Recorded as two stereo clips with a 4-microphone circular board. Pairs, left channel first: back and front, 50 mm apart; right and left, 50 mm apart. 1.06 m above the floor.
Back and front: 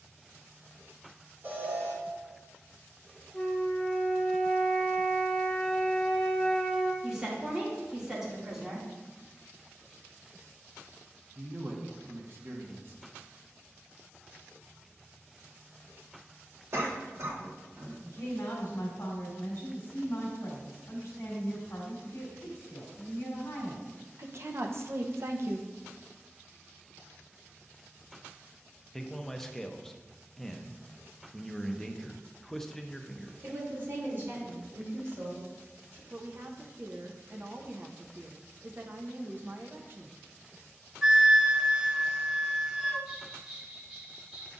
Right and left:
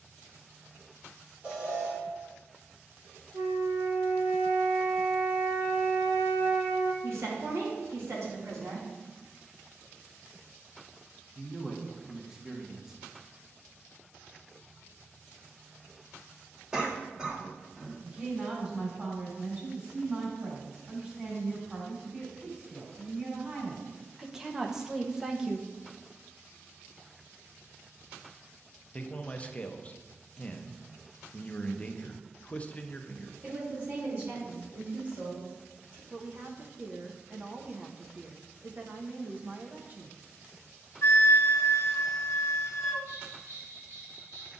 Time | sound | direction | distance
1.4 | an alarm | 35° left | 1.7 m
3.3 | a flute | 110° left | 0.9 m
7.0 | a woman speaking | 75° left | 2 m
11.3 | a man speaking | 10° left | 1.0 m
16.7 | a cough | 20° left | 1.9 m
18.0 | a woman speaking | 150° left | 2 m
24.2 | a woman speaking | 10° left | 0.7 m
28.9 | a man speaking | 100° right | 0.5 m
33.4 | a woman speaking | 45° left | 2.5 m
36.1 | a woman speaking | 40° left | 0.8 m
41.0 | a flute | 75° right | 0.6 m
43.0 | a bell | 75° left | 2.5 m